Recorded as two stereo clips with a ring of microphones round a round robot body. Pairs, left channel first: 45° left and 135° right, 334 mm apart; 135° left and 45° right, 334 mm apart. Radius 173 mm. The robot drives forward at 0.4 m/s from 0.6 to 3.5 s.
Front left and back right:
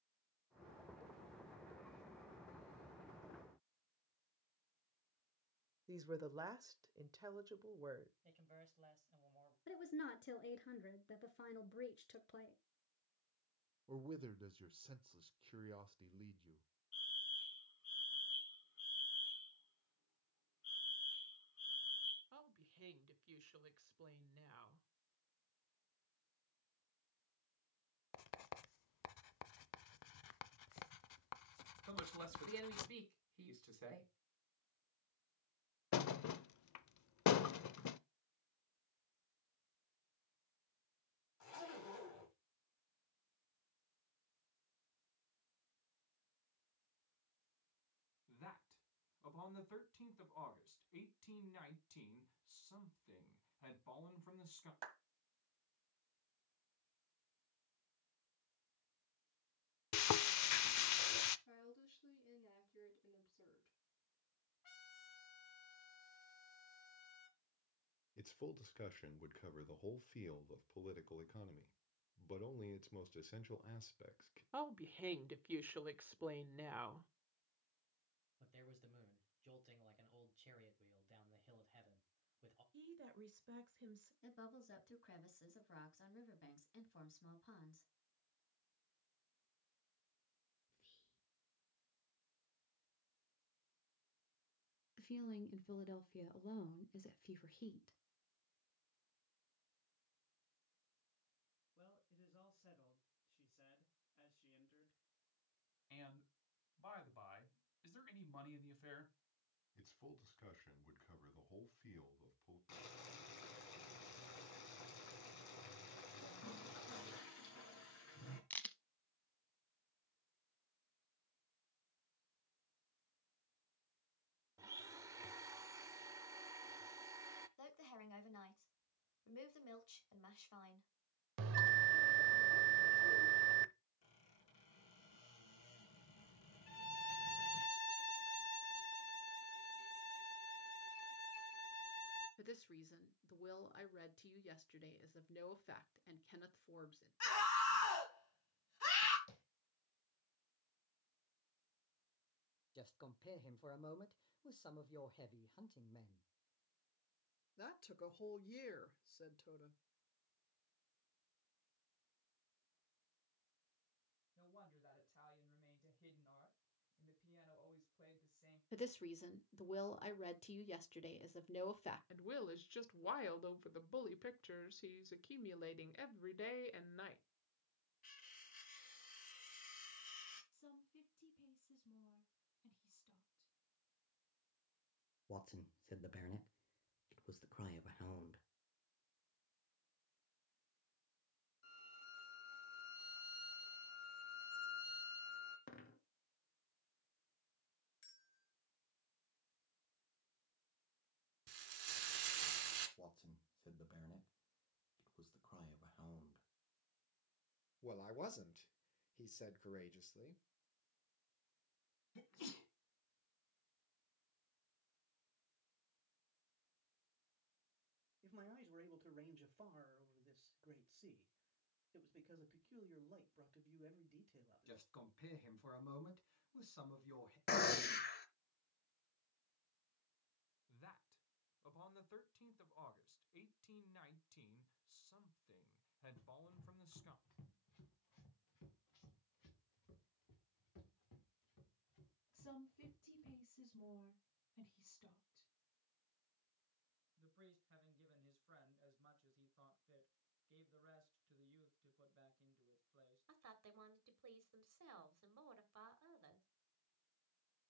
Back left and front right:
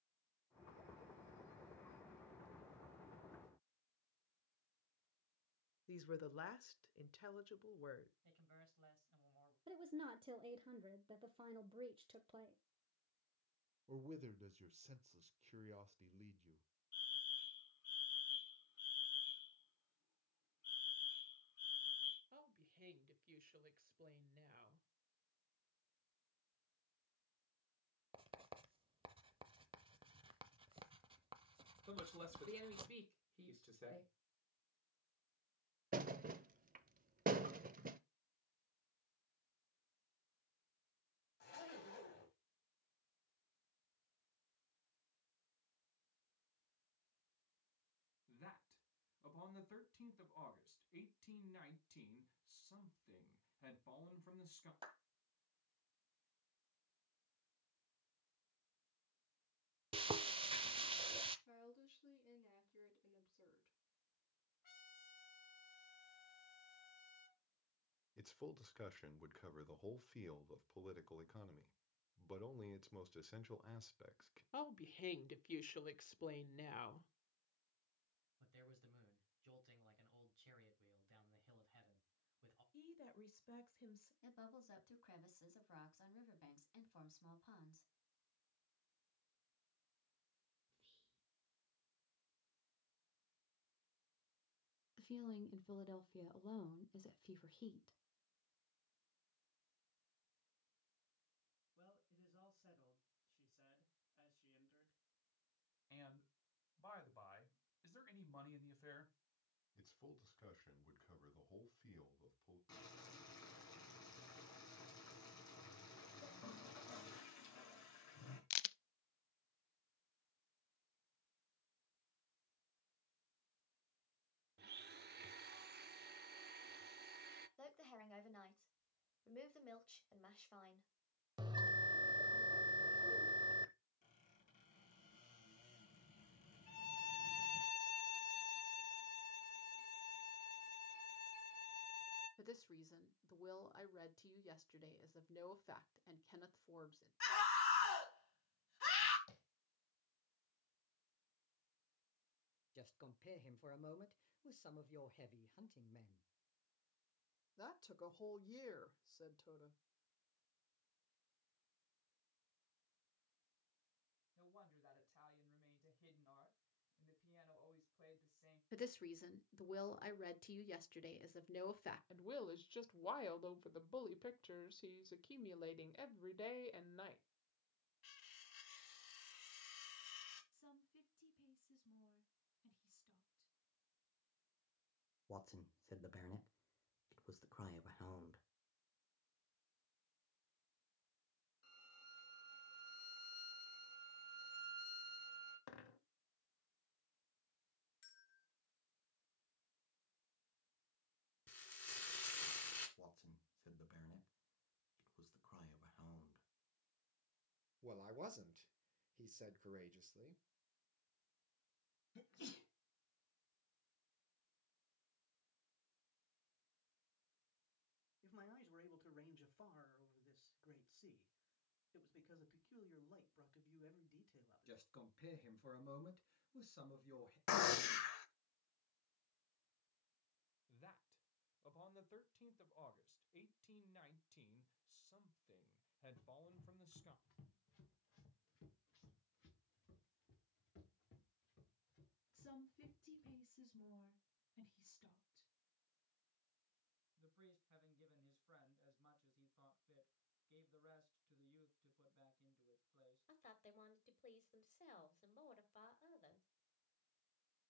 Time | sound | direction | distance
5.9 | a woman speaking | 150° left | 1.0 m
8.2 | a man speaking | 70° right | 3 m
9.7 | a woman speaking | 20° left | 0.9 m
13.9 | a man speaking | 85° right | 0.9 m
16.9 | a fire alarm | 90° left | 6.5 m
22.3 | a woman speaking | 105° right | 1.2 m
28.1 | writing | 30° left | 0.6 m
31.9 | a woman speaking | 115° right | 4 m
35.9 | a thud | 15° left | 0.6 m
41.4 | a zipper | 75° left | 3 m
48.3 | a man speaking | 75° left | 4 m
54.8 | a clap | 120° right | 1.7 m
59.9 | frying | 25° left | 0.6 m
61.5 | a woman speaking | 90° left | 6 m
64.6 | a trumpet | 70° left | 3 m
68.2 | a man speaking | 40° left | 1.0 m
74.5 | a woman speaking | 150° left | 0.8 m
78.4 | a man speaking | 70° right | 2 m
82.7 | a woman speaking | 175° right | 1.7 m
84.2 | a woman speaking | 100° left | 2.5 m
90.7 | whispering | 5° left | 1.6 m
95.0 | a woman speaking | 75° left | 0.9 m
101.8 | a man speaking | 85° left | 4 m
105.9 | a man speaking | 55° left | 3 m
109.8 | a man speaking | 55° left | 3.5 m
112.7 | boiling | 55° left | 3.5 m
116.2 | a toilet flushing | 95° left | 5.5 m
118.5 | a crack | 130° left | 0.5 m
124.6 | a blender | 65° right | 0.6 m
127.6 | a woman speaking | 50° left | 2.5 m
131.4 | a bell | 120° right | 0.7 m
134.0 | a squeak | 65° left | 5.5 m
136.7 | a violin | 65° left | 5 m
142.4 | a woman speaking | 65° left | 1.1 m
147.2 | a scream | 85° left | 3.5 m
149.3 | tapping | 100° left | 4 m
152.8 | a man speaking | 105° left | 0.9 m
157.6 | a woman speaking | 70° left | 0.9 m
164.4 | a woman speaking | 110° left | 3 m
168.7 | a woman speaking | 100° left | 1.0 m
172.1 | a woman speaking | 65° left | 1.0 m
178.0 | cutlery clinking | 110° left | 2 m
180.5 | a woman speaking | 85° left | 4.5 m
185.3 | a man speaking | 65° left | 1.0 m
191.6 | a violin | 75° left | 6.5 m
195.7 | a dropped coin | 110° left | 0.9 m
198.0 | a bell | 90° left | 5.5 m
201.5 | frying | 140° right | 2 m
203.0 | a man speaking | 115° left | 1.8 m
207.8 | a man speaking | straight ahead | 1.3 m
212.2 | a sneeze | 75° left | 3.5 m
218.2 | a man speaking | 165° left | 1.9 m
224.7 | a man speaking | 75° left | 3.5 m
227.5 | a gunshot | 105° left | 0.8 m
230.7 | a man speaking | 70° left | 1.3 m
236.2 | running footsteps | 90° left | 2 m
242.3 | a woman speaking | 75° left | 5 m
247.2 | a man speaking | 80° right | 3.5 m
253.3 | a woman speaking | 160° right | 2 m